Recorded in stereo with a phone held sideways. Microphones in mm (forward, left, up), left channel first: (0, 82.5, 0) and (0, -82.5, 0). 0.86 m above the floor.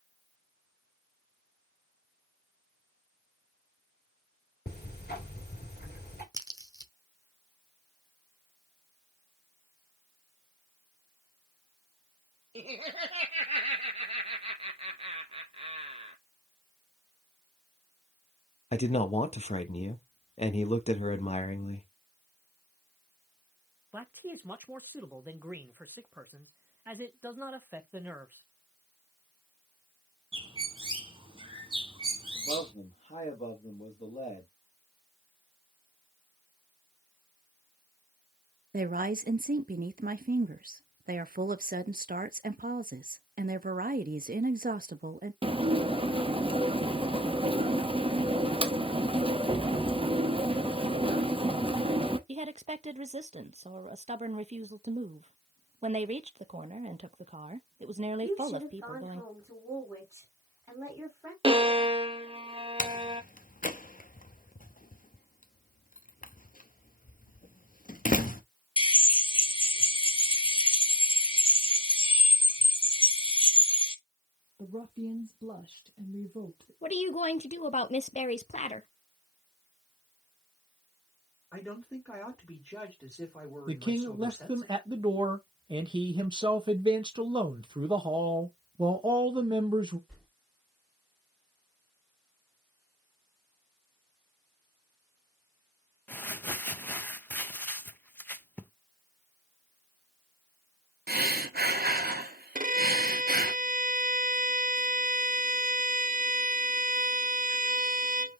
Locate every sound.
4.7 s ticking: 75° left (ahead or behind), 2 m
6.3 s a crack: 20° right (ahead or behind), 0.7 m
12.6 s laughter: 35° right (ahead or behind), 0.6 m
18.7 s a man speaking: 40° left (ahead or behind), 0.8 m
23.9 s a man speaking: 10° right (ahead or behind), 0.9 m
30.3 s a bird: 30° right (ahead or behind), 1.2 m
32.4 s a man speaking: 40° left (ahead or behind), 1.6 m
38.7 s a woman speaking: 60° right (ahead or behind), 0.5 m
45.4 s dishes clattering: 35° right (ahead or behind), 0.6 m
52.3 s a woman speaking: 45° right (ahead or behind), 0.5 m
58.2 s a woman speaking: 15° right (ahead or behind), 3 m
61.4 s a violin: 30° right (ahead or behind), 0.6 m
62.8 s a door slam: 55° left (ahead or behind), 0.6 m
68.8 s a drill: 30° left (ahead or behind), 0.7 m
74.6 s a woman speaking: 30° right (ahead or behind), 1.1 m
76.8 s a woman speaking: 45° left (ahead or behind), 0.5 m
81.5 s a man speaking: centre (ahead or behind), 2.5 m
83.7 s a man speaking: 30° right (ahead or behind), 0.7 m
90.1 s a whoosh: centre (ahead or behind), 1.7 m
96.1 s crumpling: 10° left (ahead or behind), 0.5 m
101.1 s breathing: 70° right (ahead or behind), 0.7 m
102.5 s a violin: 55° right (ahead or behind), 0.5 m